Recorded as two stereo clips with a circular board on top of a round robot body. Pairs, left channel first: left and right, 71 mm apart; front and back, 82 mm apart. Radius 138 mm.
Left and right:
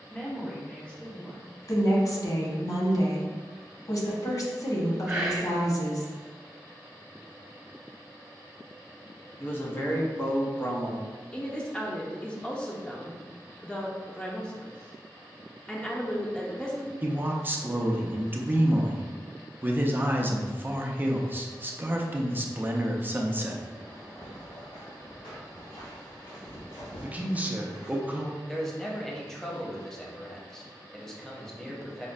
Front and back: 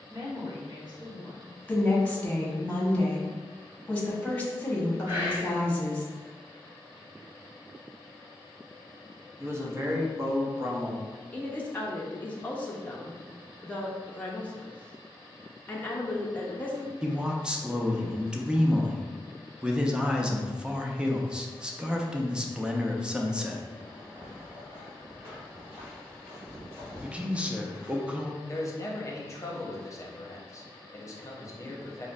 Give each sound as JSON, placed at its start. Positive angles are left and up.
{"t": 0.1, "sound": "a woman speaking", "azimuth_deg": 165, "distance_m": 1.1}
{"t": 1.7, "sound": "a woman speaking", "azimuth_deg": 70, "distance_m": 1.2}
{"t": 5.1, "sound": "whispering", "azimuth_deg": -135, "distance_m": 1.6}
{"t": 9.4, "sound": "a man speaking", "azimuth_deg": 135, "distance_m": 0.9}
{"t": 11.3, "sound": "a woman speaking", "azimuth_deg": 35, "distance_m": 0.7}
{"t": 17.0, "sound": "a man speaking", "azimuth_deg": -110, "distance_m": 0.6}
{"t": 23.8, "sound": "footsteps", "azimuth_deg": -65, "distance_m": 0.5}
{"t": 27.0, "sound": "a man speaking", "azimuth_deg": -125, "distance_m": 0.6}
{"t": 28.5, "sound": "a man speaking", "azimuth_deg": 10, "distance_m": 0.9}